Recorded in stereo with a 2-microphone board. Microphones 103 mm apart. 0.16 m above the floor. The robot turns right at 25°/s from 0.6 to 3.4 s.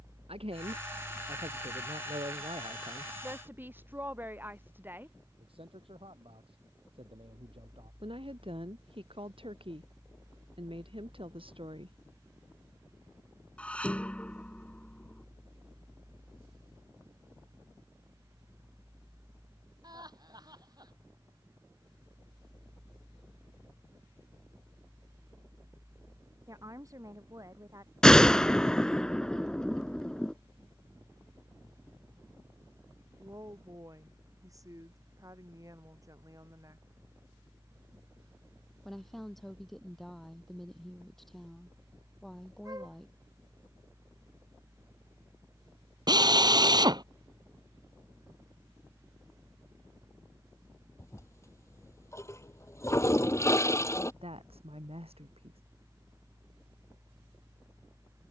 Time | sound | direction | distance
0.3 | a man speaking | 110° right | ?
3.2 | a woman speaking | 25° right (ahead or behind) | ?
5.4 | a man speaking | 65° right (ahead or behind) | ?
8.0 | a woman speaking | 60° right (ahead or behind) | ?
13.6 | dishes clattering | 15° left (ahead or behind) | ?
19.8 | laughter | 40° right (ahead or behind) | ?
26.5 | a woman speaking | 35° right (ahead or behind) | ?
28.0 | a gunshot | 5° left (ahead or behind) | ?
33.2 | a woman speaking | 35° right (ahead or behind) | ?
38.9 | a woman speaking | centre (ahead or behind) | ?
42.6 | a flute | 35° right (ahead or behind) | ?
46.1 | a drill | 45° right (ahead or behind) | ?
51.0 | a toilet flushing | 30° left (ahead or behind) | ?
54.2 | a woman speaking | 75° right (ahead or behind) | ?